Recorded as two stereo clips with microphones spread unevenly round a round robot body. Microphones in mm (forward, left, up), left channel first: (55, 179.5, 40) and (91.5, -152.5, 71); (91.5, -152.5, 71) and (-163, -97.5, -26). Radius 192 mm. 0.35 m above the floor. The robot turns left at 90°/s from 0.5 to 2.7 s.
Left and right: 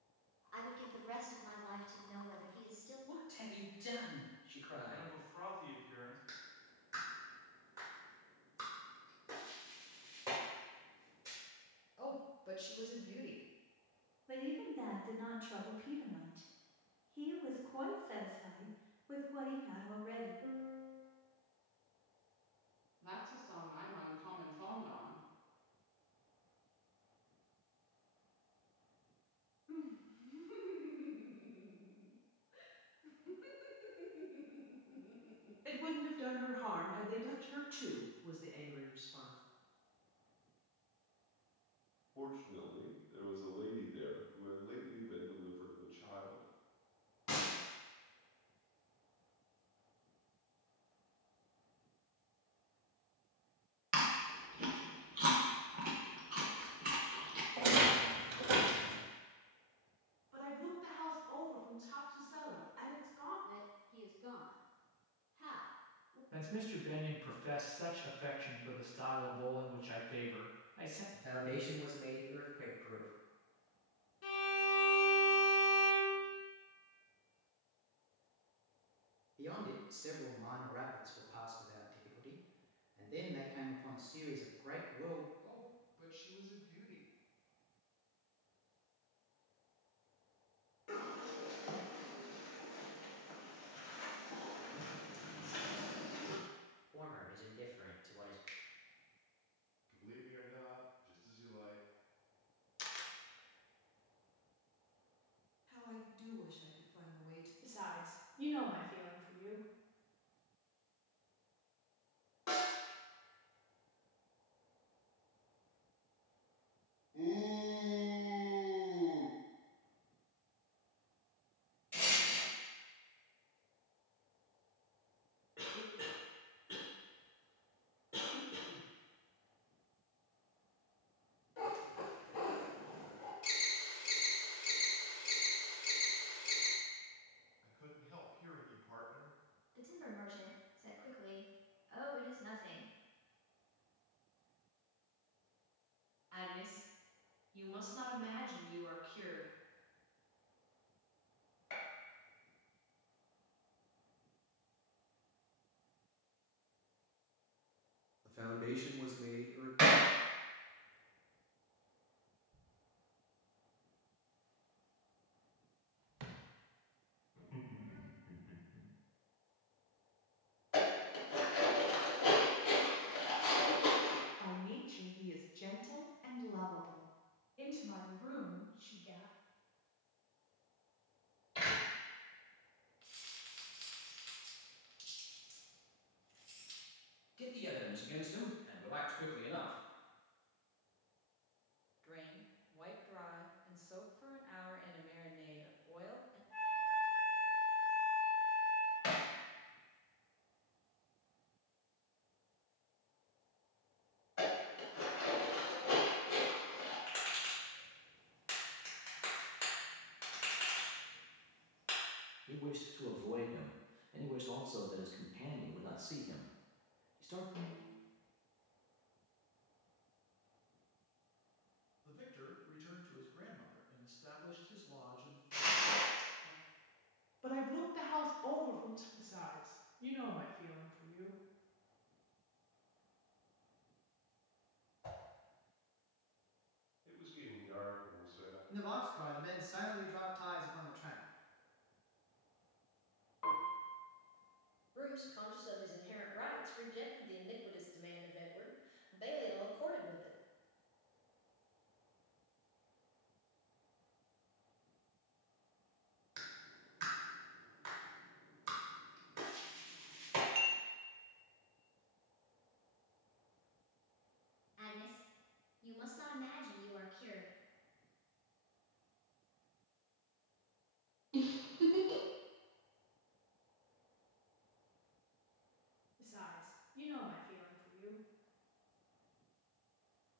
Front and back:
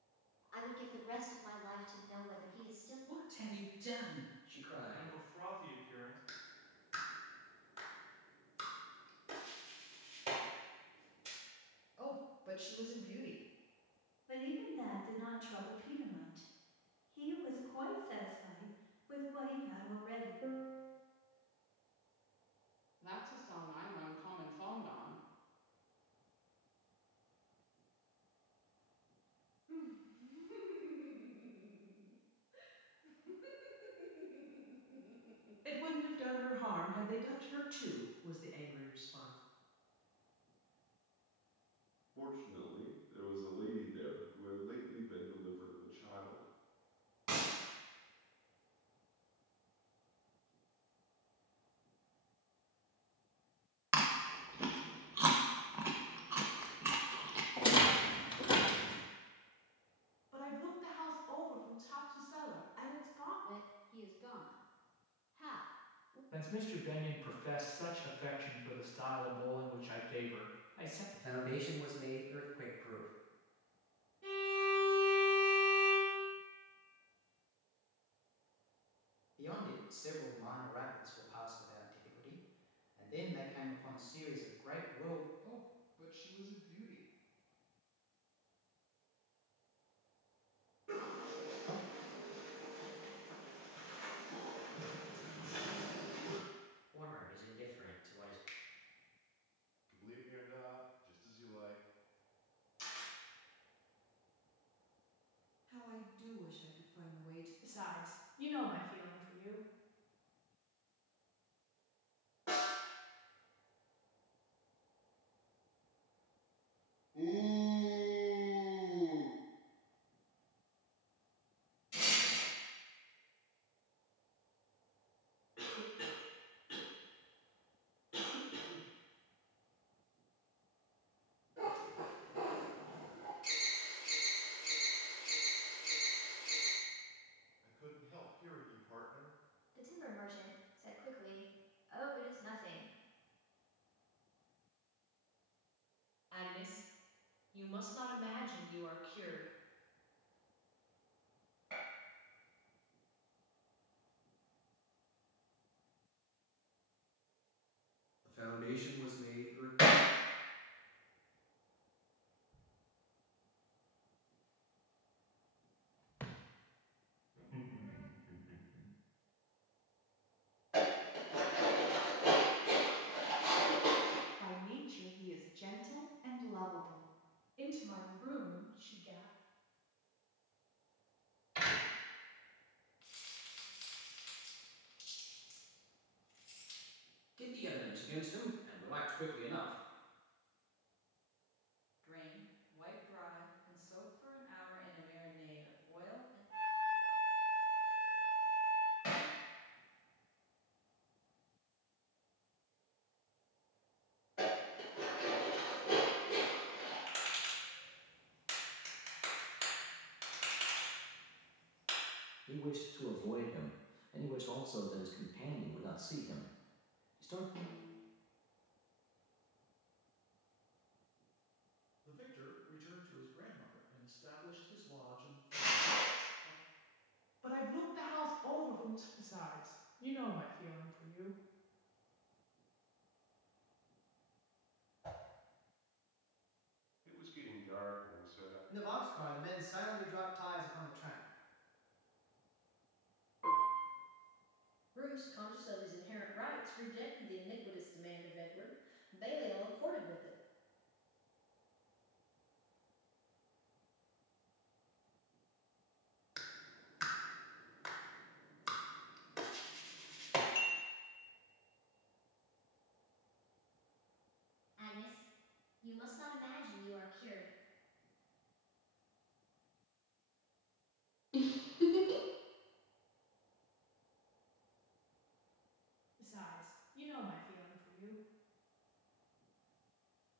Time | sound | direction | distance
0.5 | a woman speaking | 45° right | 1.1 m
3.1 | a man speaking | 85° left | 2.0 m
4.9 | a man speaking | 75° left | 1.9 m
6.3 | a clap | 165° right | 1.4 m
12.0 | a woman speaking | 150° left | 1.0 m
14.3 | a woman speaking | 5° left | 1.3 m
20.4 | a piano | 120° right | 0.7 m
23.0 | a woman speaking | 95° right | 1.1 m
29.7 | laughter | 50° left | 2.0 m
35.6 | a woman speaking | 175° right | 1.3 m
42.1 | a man speaking | 25° left | 1.9 m
47.3 | a gunshot | 155° left | 0.8 m
53.9 | chewing | 145° right | 0.5 m
57.6 | a rattle | 90° right | 0.8 m
60.3 | a woman speaking | 110° right | 1.6 m
63.5 | a woman speaking | 135° right | 0.9 m
66.3 | a man speaking | 40° right | 1.4 m
71.1 | a man speaking | 80° right | 1.6 m
74.2 | a violin | 75° left | 0.9 m
79.4 | a man speaking | 30° right | 1.0 m
85.4 | a woman speaking | 95° left | 1.9 m
90.9 | a bird | 90° left | 1.2 m
96.9 | a man speaking | 30° left | 1.5 m
98.5 | a finger snap | 25° right | 0.8 m
99.9 | a man speaking | 150° right | 1.7 m
102.8 | a camera shutter | 40° left | 0.6 m
105.7 | a woman speaking | 50° left | 1.5 m
107.6 | a woman speaking | 15° right | 1.1 m
112.5 | a snare drum | 85° left | 1.6 m
117.1 | a shout | 80° left | 1.9 m
121.9 | a rattle | 15° left | 1.5 m
125.6 | a cough | straight ahead | 1.7 m
131.6 | a cat meowing | 85° left | 1.1 m
133.4 | an alarm | 95° left | 0.9 m
137.6 | a man speaking | 65° left | 1.9 m
139.8 | a woman speaking | 45° right | 1.7 m
146.3 | a woman speaking | 100° right | 1.4 m
151.7 | a gunshot | 90° left | 1.6 m
158.2 | a man speaking | straight ahead | 0.9 m
159.8 | hammering | 65° right | 1.6 m
162.5 | a thud | 110° right | 0.5 m
167.3 | laughter | 70° left | 1.9 m
170.7 | dishes clattering | 90° left | 1.2 m
174.4 | a woman speaking | 85° left | 0.9 m
177.6 | a woman speaking | 155° left | 1.5 m
181.6 | a door slam | 160° left | 1.3 m
183.0 | keys jangling | 25° right | 1.1 m
187.4 | a man speaking | 160° left | 1.3 m
192.0 | a woman speaking | 15° left | 1.0 m
196.5 | a flute | 160° left | 1.1 m
199.0 | hammering | 50° left | 0.7 m
204.4 | dishes clattering | 60° left | 1.7 m
207.1 | tapping | 170° left | 1.3 m
212.5 | a man speaking | 130° right | 0.8 m
217.6 | a snare drum | 120° left | 1.3 m
222.0 | a man speaking | 65° left | 1.9 m
225.5 | crumpling | 40° left | 1.7 m
227.4 | a woman speaking | 45° left | 1.1 m
229.2 | a woman speaking | 115° right | 0.8 m
235.0 | a whoosh | 90° left | 1.3 m
237.1 | a man speaking | 160° right | 1.4 m
238.7 | a man speaking | 55° right | 1.4 m
243.4 | a piano | 60° left | 1.1 m
244.9 | a woman speaking | 30° left | 1.5 m
256.4 | a clap | 115° right | 1.0 m
260.6 | dishes clattering | 65° right | 0.5 m
264.8 | a woman speaking | 50° left | 1.2 m
271.3 | a giggle | 70° right | 1.5 m
276.2 | a woman speaking | 110° right | 1.4 m